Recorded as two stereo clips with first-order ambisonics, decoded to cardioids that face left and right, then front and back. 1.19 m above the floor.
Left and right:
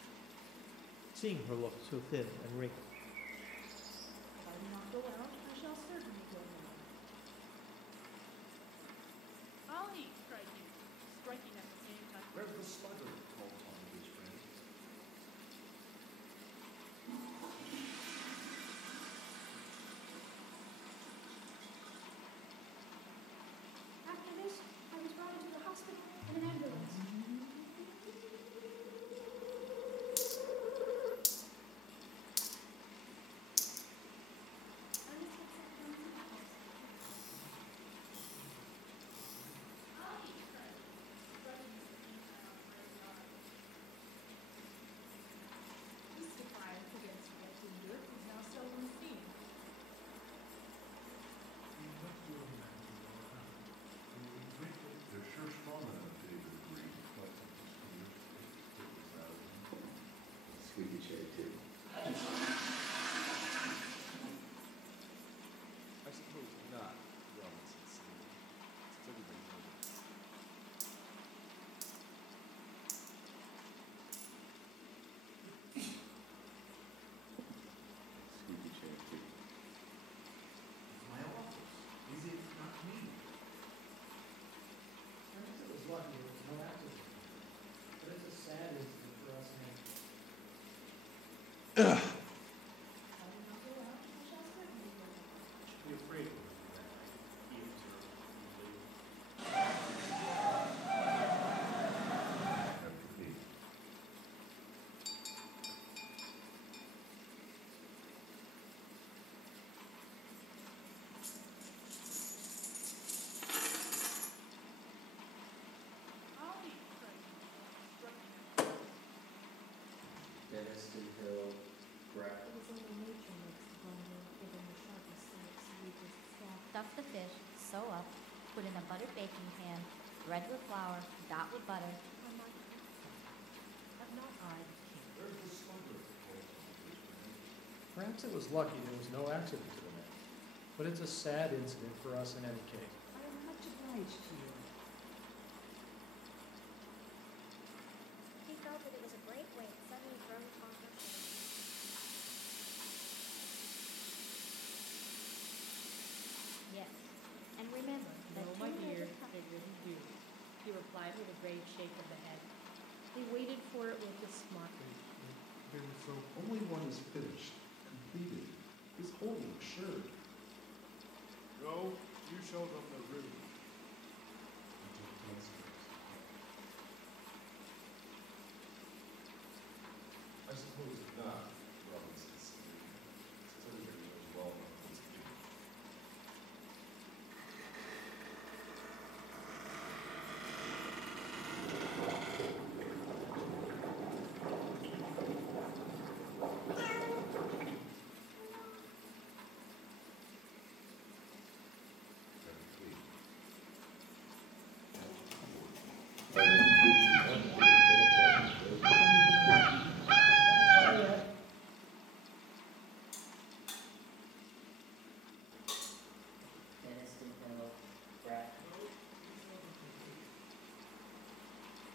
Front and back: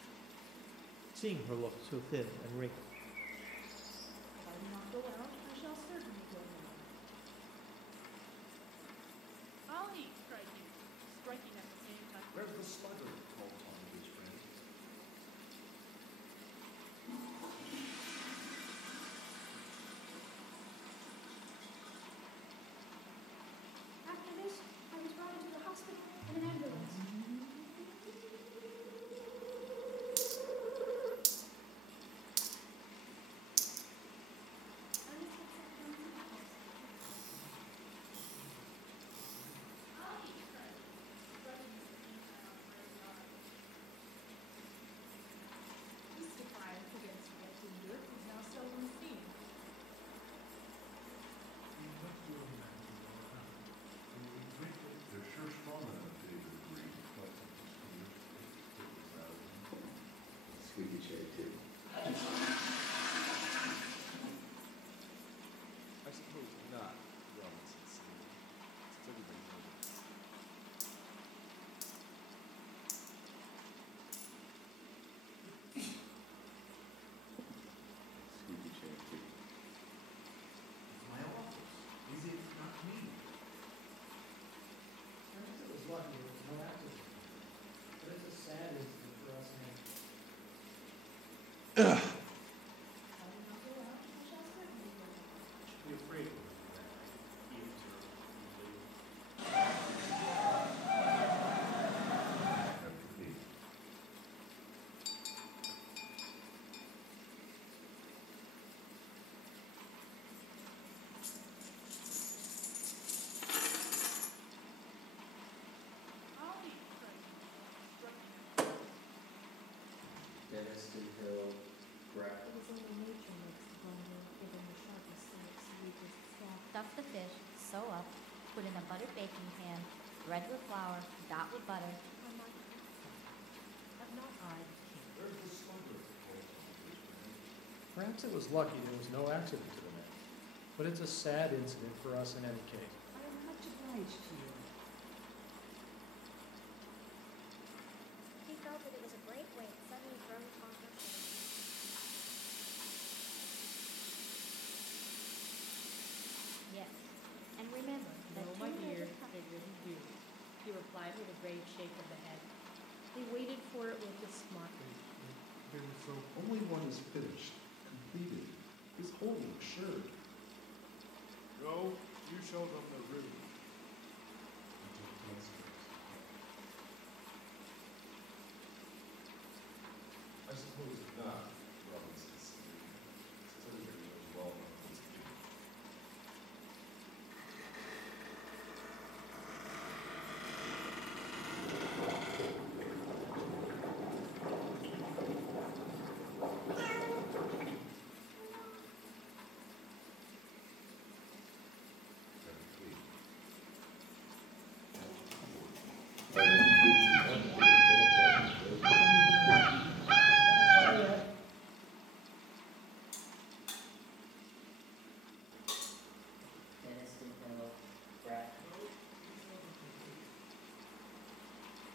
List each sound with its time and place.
1.1 s a man speaking: 110° left, 0.5 m
2.9 s a bird: 90° right, 5 m
4.4 s a woman speaking: 115° right, 1.3 m
9.7 s a woman speaking: 140° left, 0.6 m
12.3 s a man speaking: 30° right, 1.8 m
17.1 s a toilet flushing: 65° right, 2.5 m
24.1 s a woman speaking: 85° right, 1.8 m
26.2 s a whoosh: 110° left, 0.6 m
30.2 s a dropped coin: 160° left, 0.6 m
35.1 s a woman speaking: 115° left, 2.5 m
37.0 s cutlery clinking: 150° left, 1.4 m
39.9 s a woman speaking: 70° left, 6 m
46.1 s a woman speaking: 65° left, 1.7 m
51.8 s a man speaking: 15° left, 2.5 m
55.1 s a man speaking: 125° right, 3 m
59.7 s a squeak: 75° right, 2.0 m
61.9 s a toilet flushing: 25° right, 1.6 m
66.0 s a man speaking: 10° left, 0.7 m
69.8 s a dropped coin: 50° right, 1.0 m
75.4 s a sneeze: 75° right, 2 m
77.4 s a squeak: 100° right, 0.8 m
80.9 s a man speaking: 40° right, 5 m
85.3 s a man speaking: 85° right, 3 m
89.8 s a camera shutter: 80° right, 2.5 m
91.8 s a gasp: 135° left, 0.5 m
93.1 s a woman speaking: 65° right, 5 m
95.6 s a man speaking: 105° right, 2.5 m
99.4 s a bird: 5° right, 5 m
102.8 s a man speaking: 100° right, 2.0 m
105.0 s a bell: 15° left, 0.8 m
111.2 s a dropped coin: straight ahead, 1.0 m
116.4 s a woman speaking: 150° right, 0.8 m
118.6 s a thud: 115° left, 0.6 m
120.0 s footsteps: 35° right, 3.5 m; by 122.3 s 55° right, 5 m
122.5 s a woman speaking: 10° left, 0.7 m
126.7 s a woman speaking: 135° right, 0.7 m
132.2 s a woman speaking: 70° right, 0.8 m
135.2 s a man speaking: 35° right, 4 m
138.0 s a man speaking: 25° left, 1.0 m
143.1 s a woman speaking: 115° left, 1.2 m
148.5 s a woman speaking: 65° left, 0.6 m
151.0 s frying: 35° left, 1.8 m
156.7 s a woman speaking: 125° left, 0.7 m
158.3 s a woman speaking: 80° right, 0.6 m
163.2 s a woman speaking: 90° right, 0.5 m
164.8 s a man speaking: 120° left, 0.9 m
166.3 s a man speaking: 15° left, 2.0 m
171.6 s a man speaking: 25° left, 1.3 m
174.8 s a man speaking: 125° right, 3 m
180.5 s a man speaking: 90° right, 6 m
187.3 s a squeak: 40° right, 4.5 m
191.5 s boiling: 70° right, 5.5 m
196.8 s a cat meowing: 115° left, 2.5 m
202.4 s a man speaking: 85° left, 3.5 m
204.9 s running footsteps: 110° left, 1.6 m; by 207.3 s 15° left, 2 m
206.4 s a scream: 115° right, 1.6 m
213.1 s a crack: 30° left, 3.5 m
216.4 s footsteps: 95° right, 4.5 m; by 218.5 s 105° right, 3.5 m
218.6 s a man speaking: 100° left, 4.5 m